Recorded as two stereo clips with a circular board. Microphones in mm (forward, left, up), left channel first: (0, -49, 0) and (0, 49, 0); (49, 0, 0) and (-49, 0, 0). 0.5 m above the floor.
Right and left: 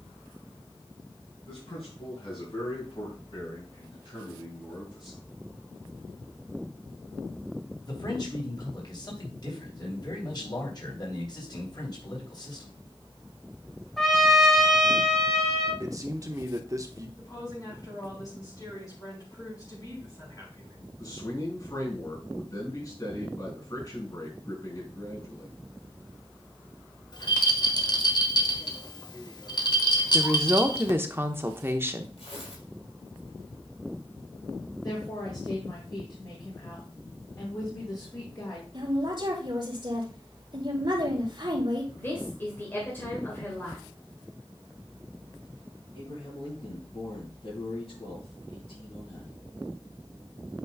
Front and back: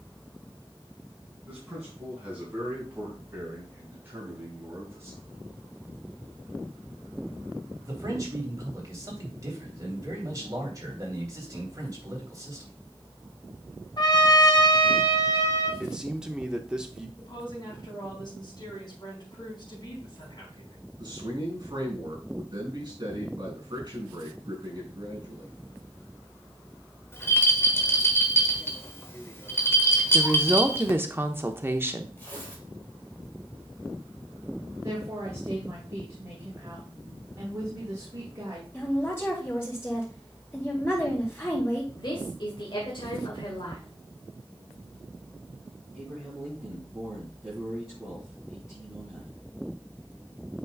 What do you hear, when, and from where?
1.5 s a man speaking: 100° right, 4 m; by 5.2 s 120° right, 1.9 m
7.8 s a man speaking: 125° right, 3 m
14.0 s a trumpet: 5° right, 1.6 m
15.8 s a man speaking: 105° left, 0.8 m
17.2 s a woman speaking: 40° right, 3.5 m
21.0 s a man speaking: 135° right, 5 m
27.1 s a rattle: 60° right, 1.3 m
30.1 s a woman speaking: 135° left, 0.8 m
32.2 s tearing paper: 70° right, 4.5 m
34.8 s a woman speaking: 125° right, 2 m
38.7 s a woman speaking: 65° left, 2 m
42.0 s a woman speaking: 25° right, 2 m
45.9 s a man speaking: 95° right, 4 m